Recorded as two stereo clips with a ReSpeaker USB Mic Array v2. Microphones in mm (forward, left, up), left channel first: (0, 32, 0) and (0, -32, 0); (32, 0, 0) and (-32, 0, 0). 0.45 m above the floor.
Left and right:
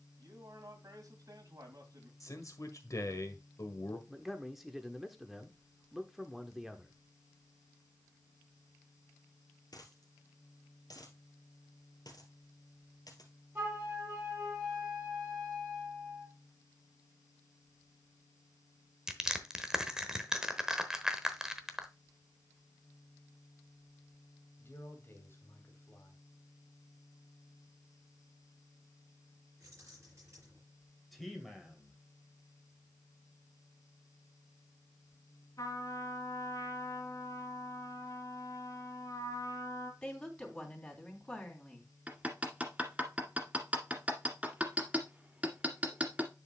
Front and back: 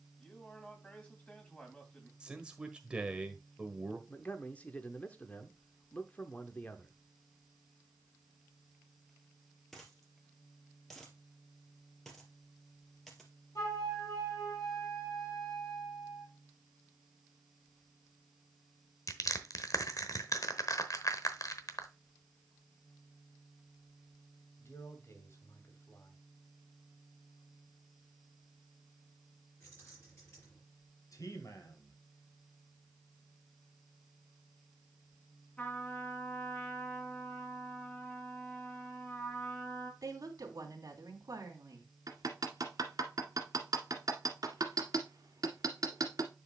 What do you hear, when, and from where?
0.2 s a man speaking: 70° right, 2.5 m
2.2 s a man speaking: 110° left, 1.5 m
4.1 s a man speaking: 5° right, 0.9 m
9.7 s a dropped coin: 90° left, 2 m
13.6 s a flute: 30° right, 6.5 m
19.1 s crushing: 10° right, 0.9 m
24.6 s a man speaking: 40° left, 2.5 m
29.6 s keys jangling: 45° right, 6 m
31.1 s a man speaking: straight ahead, 2 m
35.6 s a trumpet: 70° left, 2 m
40.0 s a woman speaking: 155° left, 3 m
42.1 s hammering: 160° right, 1.7 m